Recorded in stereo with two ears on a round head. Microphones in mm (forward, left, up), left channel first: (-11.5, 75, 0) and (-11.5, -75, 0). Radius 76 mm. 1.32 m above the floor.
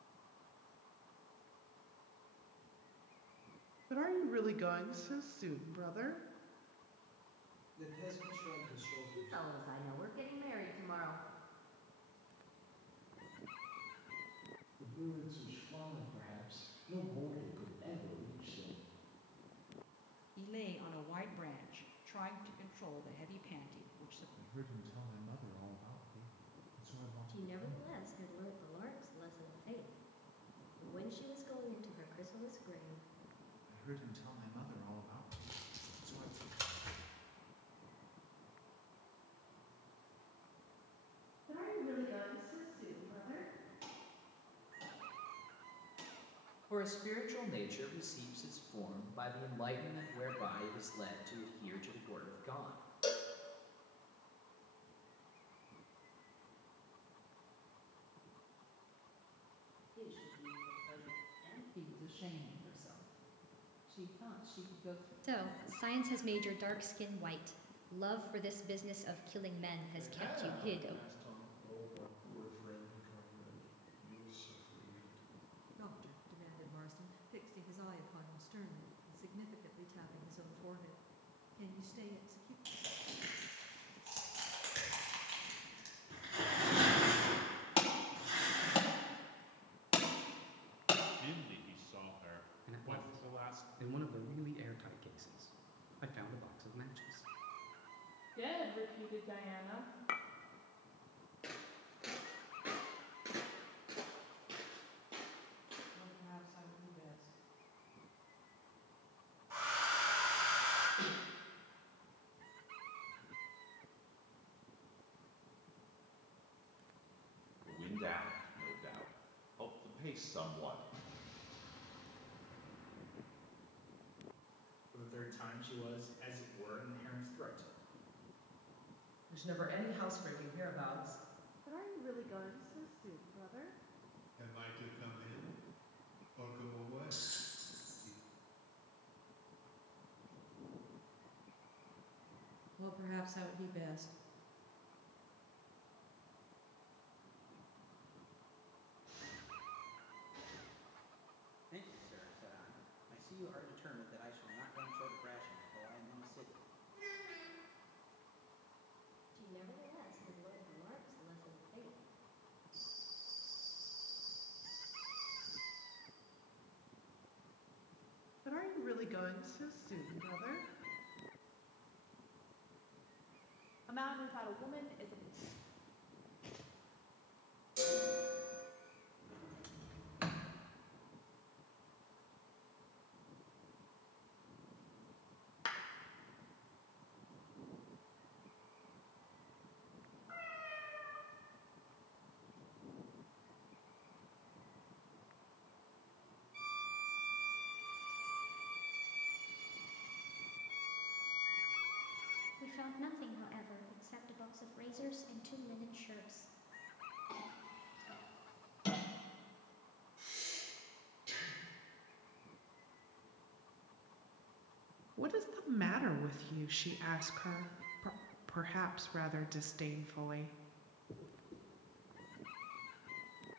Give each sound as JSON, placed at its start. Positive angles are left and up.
{"t": 3.9, "sound": "a woman speaking", "side_deg": -60, "distance_m": 0.6}
{"t": 7.8, "sound": "a man speaking", "side_deg": -30, "distance_m": 3.5}
{"t": 9.2, "sound": "a woman speaking", "side_deg": -85, "distance_m": 0.9}
{"t": 14.8, "sound": "a man speaking", "side_deg": -25, "distance_m": 3.0}
{"t": 20.4, "sound": "a woman speaking", "side_deg": 50, "distance_m": 0.8}
{"t": 24.4, "sound": "a man speaking", "side_deg": -60, "distance_m": 0.6}
{"t": 27.3, "sound": "a woman speaking", "side_deg": 65, "distance_m": 1.2}
{"t": 33.7, "sound": "a man speaking", "side_deg": -85, "distance_m": 1.5}
{"t": 35.3, "sound": "sawing", "side_deg": -20, "distance_m": 1.1}
{"t": 41.5, "sound": "a woman speaking", "side_deg": -45, "distance_m": 3.0}
{"t": 43.8, "sound": "an alarm", "side_deg": -75, "distance_m": 5.0}
{"t": 46.7, "sound": "a man speaking", "side_deg": 20, "distance_m": 1.4}
{"t": 53.0, "sound": "a cowbell", "side_deg": 25, "distance_m": 0.8}
{"t": 60.0, "sound": "a woman speaking", "side_deg": 10, "distance_m": 2.5}
{"t": 61.8, "sound": "a woman speaking", "side_deg": -10, "distance_m": 1.4}
{"t": 65.2, "sound": "a woman speaking", "side_deg": -50, "distance_m": 0.6}
{"t": 70.0, "sound": "a man speaking", "side_deg": -40, "distance_m": 1.3}
{"t": 71.6, "sound": "a man speaking", "side_deg": 35, "distance_m": 3.0}
{"t": 75.8, "sound": "a woman speaking", "side_deg": -65, "distance_m": 0.7}
{"t": 82.7, "sound": "crushing", "side_deg": -80, "distance_m": 2.5}
{"t": 86.1, "sound": "tearing paper", "side_deg": -35, "distance_m": 4.0}
{"t": 87.8, "sound": "an alarm", "side_deg": 35, "distance_m": 1.4}
{"t": 91.2, "sound": "a man speaking", "side_deg": -50, "distance_m": 0.9}
{"t": 92.7, "sound": "a man speaking", "side_deg": -80, "distance_m": 0.9}
{"t": 98.4, "sound": "a woman speaking", "side_deg": -25, "distance_m": 3.0}
{"t": 100.1, "sound": "a clink", "side_deg": 60, "distance_m": 0.6}
{"t": 101.4, "sound": "footsteps", "side_deg": 5, "distance_m": 1.6}
{"t": 105.9, "sound": "a woman speaking", "side_deg": 15, "distance_m": 3.5}
{"t": 109.5, "sound": "a hair dryer", "side_deg": -15, "distance_m": 2.5}
{"t": 111.0, "sound": "a snare drum", "side_deg": -80, "distance_m": 4.0}
{"t": 117.7, "sound": "a man speaking", "side_deg": -25, "distance_m": 1.1}
{"t": 120.9, "sound": "an explosion", "side_deg": 20, "distance_m": 1.2}
{"t": 124.9, "sound": "a man speaking", "side_deg": 20, "distance_m": 4.0}
{"t": 129.3, "sound": "a woman speaking", "side_deg": -80, "distance_m": 2.0}
{"t": 131.7, "sound": "a woman speaking", "side_deg": -15, "distance_m": 0.6}
{"t": 134.4, "sound": "a man speaking", "side_deg": -55, "distance_m": 3.0}
{"t": 137.1, "sound": "a bell", "side_deg": -40, "distance_m": 4.5}
{"t": 142.8, "sound": "a woman speaking", "side_deg": -65, "distance_m": 1.1}
{"t": 149.1, "sound": "footsteps", "side_deg": -75, "distance_m": 5.5}
{"t": 151.7, "sound": "a man speaking", "side_deg": -15, "distance_m": 1.3}
{"t": 156.9, "sound": "a child speaking", "side_deg": -60, "distance_m": 2.5}
{"t": 159.3, "sound": "a woman speaking", "side_deg": -25, "distance_m": 1.9}
{"t": 162.7, "sound": "a bell", "side_deg": -80, "distance_m": 5.0}
{"t": 168.4, "sound": "a woman speaking", "side_deg": 70, "distance_m": 0.8}
{"t": 173.9, "sound": "a woman speaking", "side_deg": 10, "distance_m": 1.0}
{"t": 175.3, "sound": "footsteps", "side_deg": 20, "distance_m": 1.6}
{"t": 177.8, "sound": "a chime", "side_deg": -50, "distance_m": 1.8}
{"t": 179.3, "sound": "a sliding door", "side_deg": -10, "distance_m": 0.8}
{"t": 185.7, "sound": "a clap", "side_deg": 30, "distance_m": 1.1}
{"t": 190.3, "sound": "a cat meowing", "side_deg": -15, "distance_m": 4.5}
{"t": 196.5, "sound": "a violin", "side_deg": -55, "distance_m": 1.0}
{"t": 200.7, "sound": "a violin", "side_deg": 75, "distance_m": 0.6}
{"t": 202.6, "sound": "a woman speaking", "side_deg": 45, "distance_m": 1.0}
{"t": 207.3, "sound": "a clink", "side_deg": 25, "distance_m": 3.0}
{"t": 210.2, "sound": "breathing", "side_deg": -65, "distance_m": 4.5}
{"t": 215.2, "sound": "a woman speaking", "side_deg": -70, "distance_m": 0.6}
{"t": 221.1, "sound": "a dropped coin", "side_deg": 20, "distance_m": 1.4}